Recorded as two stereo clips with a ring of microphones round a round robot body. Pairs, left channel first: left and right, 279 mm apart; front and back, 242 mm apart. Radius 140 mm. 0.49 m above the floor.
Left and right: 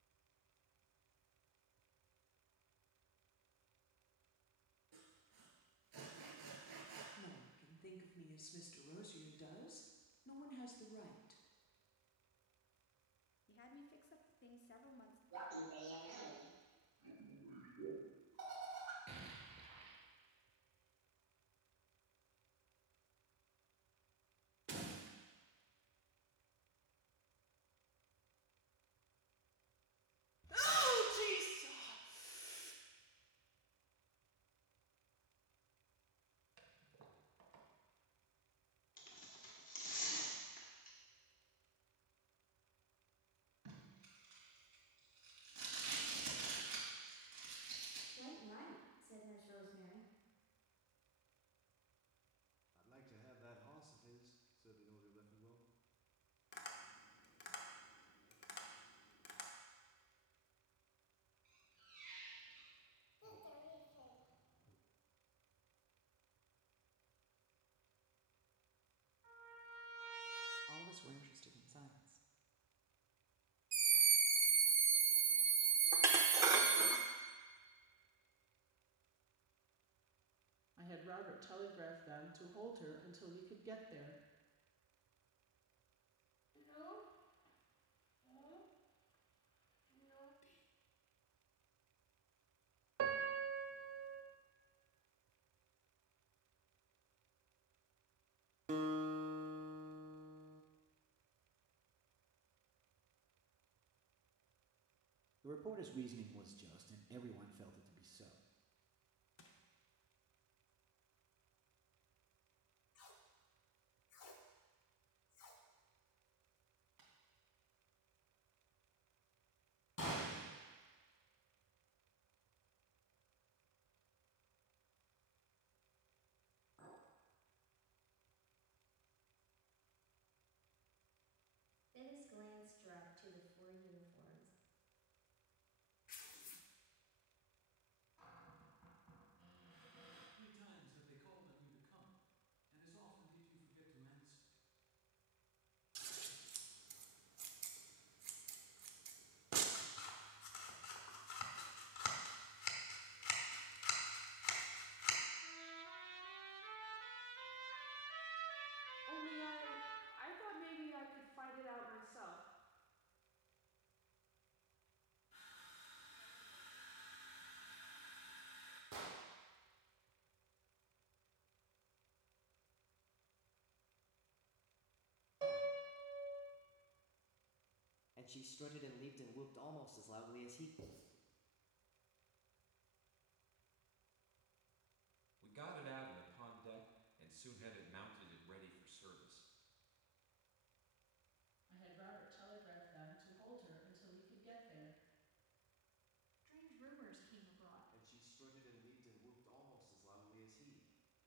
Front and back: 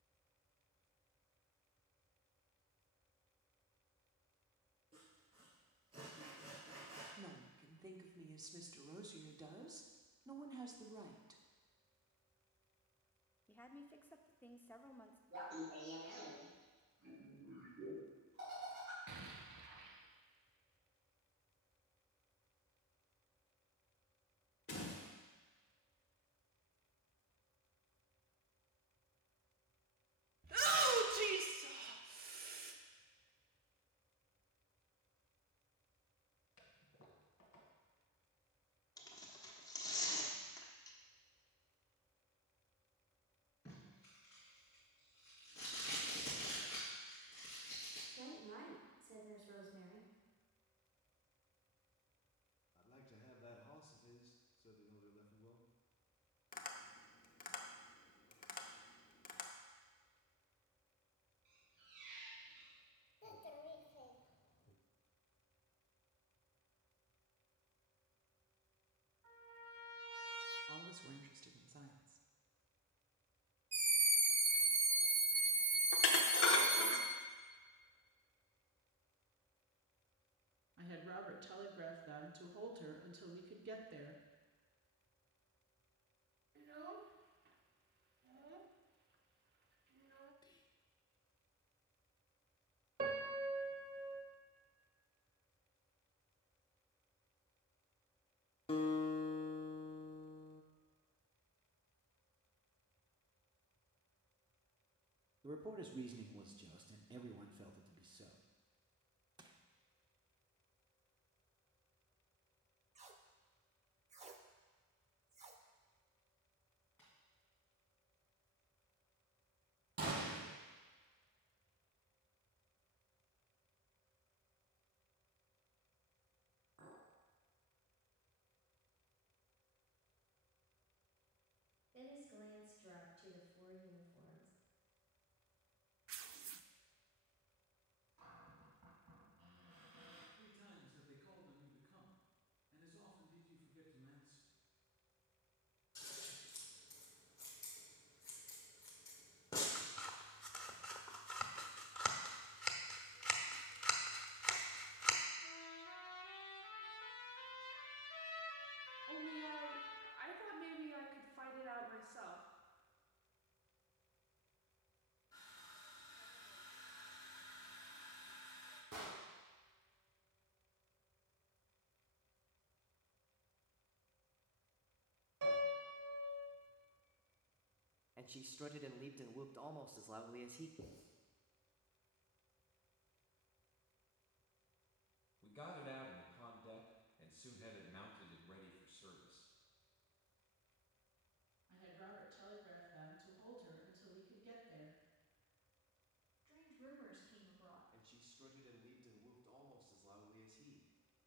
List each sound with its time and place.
4.9 s sawing: 110° right, 2 m
7.2 s a woman speaking: 115° left, 1.2 m
13.5 s a woman speaking: 75° left, 0.8 m
15.3 s laughter: 130° right, 3.5 m
19.1 s an explosion: 160° right, 1.3 m
24.7 s a door slam: 45° right, 1.6 m
30.4 s a shout: 160° left, 1.2 m
36.6 s a toilet flushing: 50° right, 1.5 m
39.0 s tearing paper: 60° left, 1.3 m
43.6 s tape being pulled: 80° right, 3 m
48.2 s a woman speaking: 145° left, 1.8 m
52.8 s a man speaking: 5° right, 1.0 m
56.5 s tapping: 45° left, 0.8 m
61.5 s a squeak: 150° right, 2.0 m
63.2 s a child speaking: 50° left, 1.2 m
69.2 s a trumpet: 145° right, 3.5 m
70.7 s a woman speaking: 150° right, 0.9 m
73.7 s a scream: 115° right, 1.8 m
75.9 s dishes clattering: 15° right, 0.8 m
80.8 s a woman speaking: 165° right, 0.9 m
86.5 s a child speaking: 160° left, 0.9 m
90.4 s whispering: 55° left, 0.7 m
93.0 s a piano: 115° right, 0.9 m
98.7 s a guitar: 50° right, 0.8 m
105.4 s a man speaking: 145° right, 0.7 m
109.4 s crushing: 110° left, 0.8 m
113.0 s tape being pulled: 120° left, 0.9 m
117.0 s tapping: 85° right, 3 m
120.0 s a gunshot: 140° left, 2.5 m
126.8 s a clink: 165° left, 3 m
131.9 s a woman speaking: 115° right, 2.5 m
136.1 s tearing paper: 150° left, 0.5 m
138.2 s a cupboard door: straight behind, 3 m
140.4 s a man speaking: 120° right, 3 m
145.9 s scissors: 75° right, 0.9 m
149.8 s scissors: 85° left, 1.1 m
155.4 s a trumpet: 40° right, 1.5 m
159.1 s a woman speaking: 170° left, 1.0 m
165.3 s crushing: 55° left, 1.4 m
168.9 s an explosion: 135° right, 3.5 m
175.4 s a piano: 160° right, 2 m
178.2 s a man speaking: 105° left, 0.7 m
180.8 s writing: 80° right, 2.5 m
185.4 s a man speaking: 80° right, 1.7 m
191.7 s a woman speaking: 165° right, 4 m
196.4 s a woman speaking: 110° right, 2 m
197.9 s a man speaking: 145° left, 1.4 m